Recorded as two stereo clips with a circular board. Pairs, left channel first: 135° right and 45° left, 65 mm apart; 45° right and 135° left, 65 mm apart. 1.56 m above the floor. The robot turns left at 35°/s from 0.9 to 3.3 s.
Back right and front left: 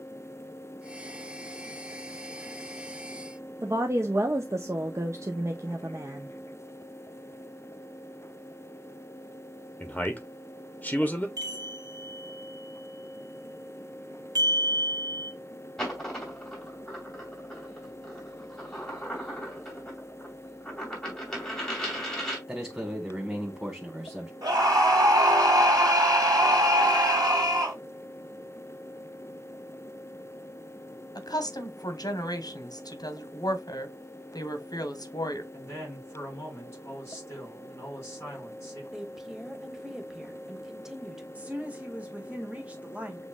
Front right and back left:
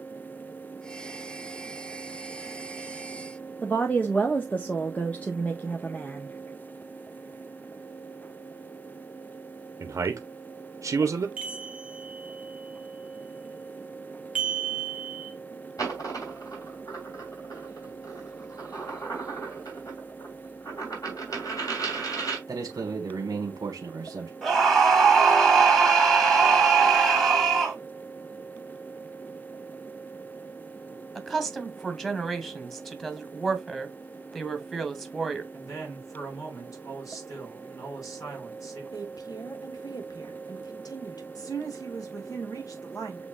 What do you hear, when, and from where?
3.6 s a woman speaking: 15° left, 0.6 m
9.8 s a man speaking: 160° left, 0.6 m
11.4 s a chime: 60° left, 1.1 m
15.8 s a dropped coin: 60° right, 2.5 m
22.5 s a man speaking: 115° left, 1.2 m
24.4 s a scream: 40° left, 2.5 m
31.1 s a woman speaking: 130° right, 1.0 m
35.5 s a man speaking: 85° right, 3 m
38.9 s a woman speaking: 40° right, 1.0 m
41.4 s a woman speaking: 25° right, 1.7 m